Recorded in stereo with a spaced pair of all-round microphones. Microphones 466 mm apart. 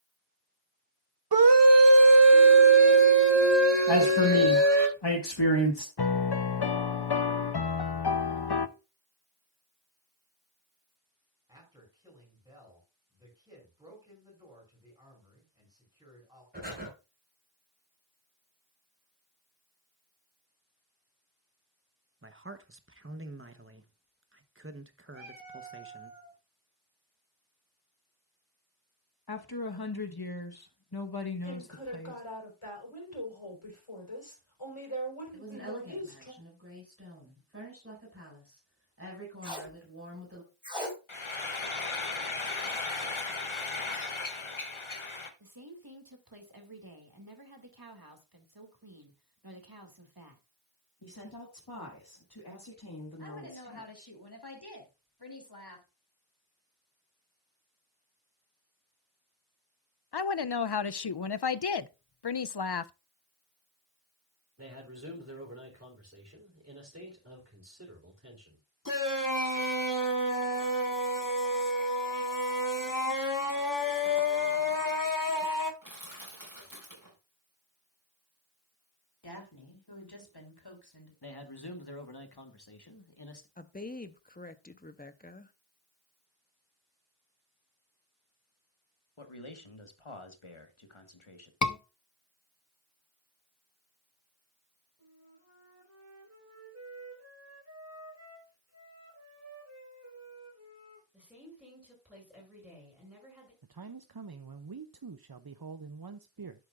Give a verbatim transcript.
As for me, I experienced after killing Bell, the kid broke in the door to the armory and secured all My heart was pounding mightily. I couldn't curb its pulsation. After a hundred years, nobody knows the place. They could have got out of that window hole before this, only there wouldn't be no elegant mansion of grey stone, furnished like a palace, every corner lit warm with the... The same thing took place every day, and never had the cow house been so clean, nor the cows so fat. He sent out spies to ascertain the I wouldn't know how to shoot one if I did. Bernice laughed. I wouldn't know how to shoot one if I did. Bernice laughed. They had resumed their overnight conversation in a state of considerable tension. Daphne, who had just been coaxed into... They had resumed their overnight conversation in a... A babe, corrected Rebecca. What relation does pause bear to concentration? The same thing took place every day, and never had the... The time is coming when we too shall behold in one spirit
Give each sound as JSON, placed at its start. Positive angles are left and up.
{"t": 1.3, "sound": "a scream", "side_deg": -50, "distance_m": 0.8}
{"t": 3.9, "sound": "a man speaking", "side_deg": 55, "distance_m": 1.7}
{"t": 6.0, "sound": "a piano", "side_deg": 55, "distance_m": 0.7}
{"t": 11.5, "sound": "a man speaking", "side_deg": -5, "distance_m": 7.0}
{"t": 16.5, "sound": "breathing", "side_deg": -20, "distance_m": 6.0}
{"t": 22.2, "sound": "a man speaking", "side_deg": -25, "distance_m": 1.0}
{"t": 25.1, "sound": "a cat meowing", "side_deg": -10, "distance_m": 5.5}
{"t": 29.3, "sound": "a woman speaking", "side_deg": 50, "distance_m": 1.2}
{"t": 31.4, "sound": "a woman speaking", "side_deg": 90, "distance_m": 4.5}
{"t": 35.3, "sound": "a woman speaking", "side_deg": -25, "distance_m": 6.0}
{"t": 39.4, "sound": "tape being pulled", "side_deg": -10, "distance_m": 4.5}
{"t": 41.1, "sound": "frying", "side_deg": 75, "distance_m": 1.1}
{"t": 45.4, "sound": "a woman speaking", "side_deg": -45, "distance_m": 2.0}
{"t": 51.0, "sound": "a woman speaking", "side_deg": 50, "distance_m": 2.0}
{"t": 53.2, "sound": "a woman speaking", "side_deg": 50, "distance_m": 3.0}
{"t": 60.1, "sound": "a woman speaking", "side_deg": 55, "distance_m": 0.5}
{"t": 64.6, "sound": "a man speaking", "side_deg": -30, "distance_m": 3.5}
{"t": 68.8, "sound": "a shout", "side_deg": 40, "distance_m": 1.8}
{"t": 75.8, "sound": "crushing", "side_deg": -40, "distance_m": 6.0}
{"t": 79.2, "sound": "a woman speaking", "side_deg": 50, "distance_m": 3.5}
{"t": 81.2, "sound": "a man speaking", "side_deg": 50, "distance_m": 1.5}
{"t": 83.6, "sound": "a woman speaking", "side_deg": 20, "distance_m": 0.7}
{"t": 89.2, "sound": "a man speaking", "side_deg": 80, "distance_m": 1.5}
{"t": 91.6, "sound": "a scream", "side_deg": 35, "distance_m": 0.8}
{"t": 95.0, "sound": "a flute", "side_deg": -30, "distance_m": 4.5}
{"t": 101.1, "sound": "a woman speaking", "side_deg": -5, "distance_m": 7.0}
{"t": 103.6, "sound": "a man speaking", "side_deg": -50, "distance_m": 0.6}